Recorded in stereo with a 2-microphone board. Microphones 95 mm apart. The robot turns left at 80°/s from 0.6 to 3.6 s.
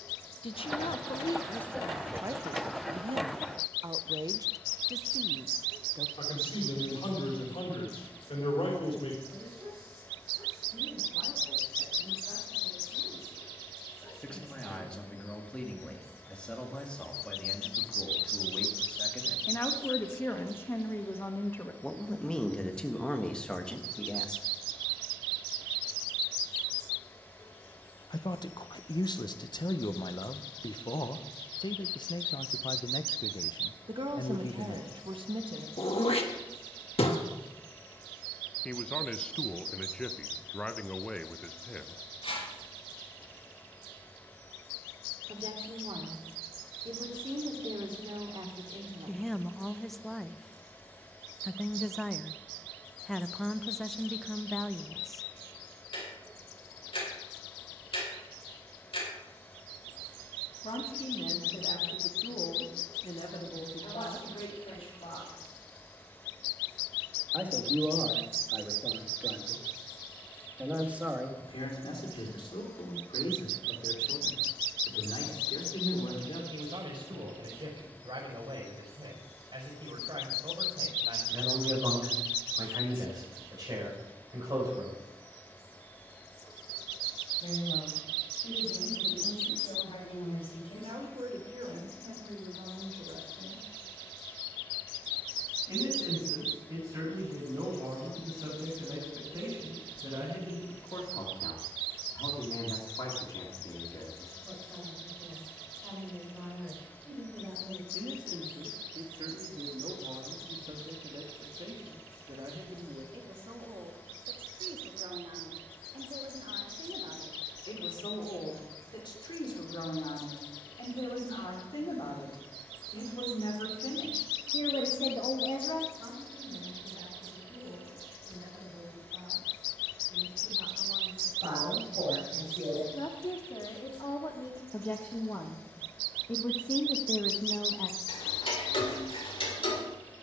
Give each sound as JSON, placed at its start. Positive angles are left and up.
{"t": 0.4, "sound": "a woman speaking", "azimuth_deg": 100, "distance_m": 0.6}
{"t": 6.2, "sound": "a man speaking", "side_deg": 65, "distance_m": 3.0}
{"t": 9.3, "sound": "a woman speaking", "side_deg": 0, "distance_m": 6.5}
{"t": 14.2, "sound": "a man speaking", "side_deg": 10, "distance_m": 2.0}
{"t": 19.5, "sound": "a woman speaking", "side_deg": 25, "distance_m": 1.5}
{"t": 21.8, "sound": "a man speaking", "side_deg": 10, "distance_m": 1.3}
{"t": 28.1, "sound": "a man speaking", "side_deg": 45, "distance_m": 0.8}
{"t": 31.6, "sound": "a man speaking", "side_deg": 50, "distance_m": 0.5}
{"t": 33.9, "sound": "a woman speaking", "side_deg": -60, "distance_m": 1.4}
{"t": 35.8, "sound": "throat clearing", "side_deg": 80, "distance_m": 1.4}
{"t": 38.6, "sound": "a man speaking", "side_deg": 10, "distance_m": 0.5}
{"t": 42.2, "sound": "a whoosh", "side_deg": 80, "distance_m": 4.0}
{"t": 45.3, "sound": "a woman speaking", "side_deg": -60, "distance_m": 2.5}
{"t": 49.1, "sound": "a woman speaking", "side_deg": 0, "distance_m": 0.5}
{"t": 55.9, "sound": "ticking", "side_deg": 65, "distance_m": 5.5}
{"t": 60.6, "sound": "a woman speaking", "side_deg": 65, "distance_m": 2.0}
{"t": 63.8, "sound": "a woman speaking", "side_deg": 85, "distance_m": 5.0}
{"t": 67.3, "sound": "a man speaking", "side_deg": -15, "distance_m": 1.8}
{"t": 71.4, "sound": "a man speaking", "side_deg": 70, "distance_m": 3.0}
{"t": 76.5, "sound": "a man speaking", "side_deg": -60, "distance_m": 4.5}
{"t": 81.3, "sound": "a man speaking", "side_deg": -40, "distance_m": 6.5}
{"t": 87.4, "sound": "a woman speaking", "side_deg": 85, "distance_m": 5.0}
{"t": 90.8, "sound": "a woman speaking", "side_deg": -65, "distance_m": 3.5}
{"t": 95.7, "sound": "a man speaking", "side_deg": -35, "distance_m": 7.0}
{"t": 100.7, "sound": "a man speaking", "side_deg": 50, "distance_m": 2.5}
{"t": 104.5, "sound": "a woman speaking", "side_deg": -10, "distance_m": 4.0}
{"t": 107.9, "sound": "a man speaking", "side_deg": -50, "distance_m": 1.7}
{"t": 113.1, "sound": "a woman speaking", "side_deg": -60, "distance_m": 2.5}
{"t": 117.7, "sound": "a woman speaking", "side_deg": 55, "distance_m": 3.5}
{"t": 124.5, "sound": "a woman speaking", "side_deg": 55, "distance_m": 2.0}
{"t": 126.0, "sound": "a woman speaking", "side_deg": -40, "distance_m": 7.5}
{"t": 131.4, "sound": "a woman speaking", "side_deg": -60, "distance_m": 4.5}
{"t": 132.9, "sound": "a woman speaking", "side_deg": 45, "distance_m": 2.0}
{"t": 134.7, "sound": "a woman speaking", "side_deg": 30, "distance_m": 1.0}
{"t": 138.1, "sound": "ticking", "side_deg": 65, "distance_m": 2.5}